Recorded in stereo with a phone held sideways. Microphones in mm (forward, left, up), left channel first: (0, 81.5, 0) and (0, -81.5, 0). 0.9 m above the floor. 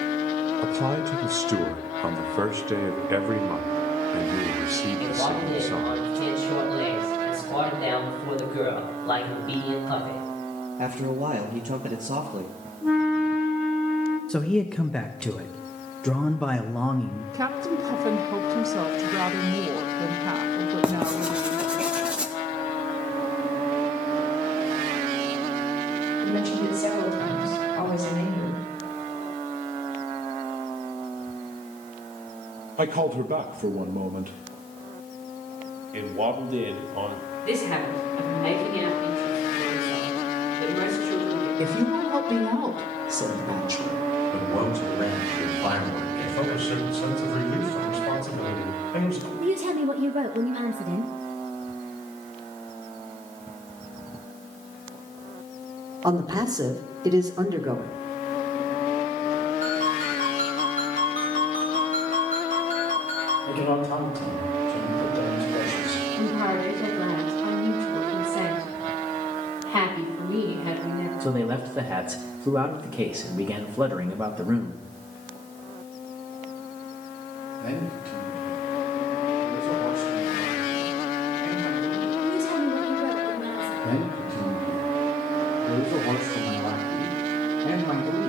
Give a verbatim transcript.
Apply to the steward on the first day of every month, and you will receive the same sum. On ten short legs and squatted down before the girl, like an obedient puppet. After a while, he trumpeted softly. So he had come back to it, drawn by a longing. Captain Puffin helped himself to rather more than half of what now remained. He mentioned it several times, always in anger. I called her back for one moment. It waddled in on this habit of making out interest for yourself, but most children do. If you will help me out, said the bachelor. But woe to the man who firework. He felt a certain sense of relief from responsibility. And was. Will you tell me what you wrote when you answered him? On the passive, it is undergoing. I do not count them to put down his precious. Comparative at last on mutual consent. Happy for me had we never. So they left the hats, flew out of the case, and began fluttering about the room. Then continued. There was a horse in the Will you tell me what you wrote when you answered? Then continued. There was a horse for my lackey, and my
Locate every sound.
0.6 s a man speaking: 20° right (ahead or behind), 0.7 m
5.0 s a man speaking: 25° left (ahead or behind), 5.5 m
10.8 s a man speaking: 50° right (ahead or behind), 0.9 m
12.8 s a flute: 10° right (ahead or behind), 1.9 m
14.3 s a man speaking: 5° left (ahead or behind), 0.6 m
17.3 s a woman speaking: 20° right (ahead or behind), 0.6 m
20.8 s writing: 5° right (ahead or behind), 0.7 m
26.2 s a woman speaking: 75° left (ahead or behind), 5 m
32.8 s a man speaking: 65° right (ahead or behind), 0.8 m
35.9 s a man speaking: 50° right (ahead or behind), 1.2 m
37.5 s a woman speaking: 50° left (ahead or behind), 6.5 m
41.6 s a woman speaking: 20° right (ahead or behind), 1.1 m
44.3 s a man speaking: 15° left (ahead or behind), 5 m
46.2 s a man speaking: 85° left, 4.5 m
49.4 s a woman speaking: 50° right (ahead or behind), 0.7 m
56.0 s a man speaking: 25° right (ahead or behind), 1.1 m
59.6 s a ringtone: 50° left (ahead or behind), 5.5 m
63.5 s a man speaking: 80° left, 4 m
66.2 s a woman speaking: 25° left (ahead or behind), 4.5 m
71.2 s a man speaking: 15° right (ahead or behind), 0.9 m
77.6 s a man speaking: 75° left (ahead or behind), 4.5 m
82.2 s a woman speaking: 75° left (ahead or behind), 4 m
83.8 s a man speaking: 70° left (ahead or behind), 1.8 m